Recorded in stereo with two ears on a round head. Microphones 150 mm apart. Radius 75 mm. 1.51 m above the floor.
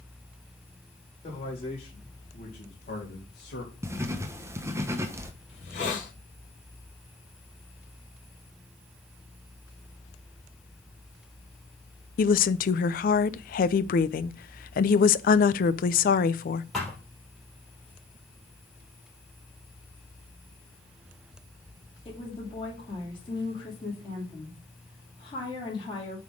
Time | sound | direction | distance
1.2 | a man speaking | 35° left (ahead or behind) | 3.5 m
3.8 | writing | 20° right (ahead or behind) | 0.9 m
5.5 | a hiss | 50° left (ahead or behind) | 2.5 m
12.2 | a woman speaking | 55° left (ahead or behind) | 0.5 m
16.7 | a thud | centre (ahead or behind) | 3 m
22.1 | a woman speaking | 30° left (ahead or behind) | 3 m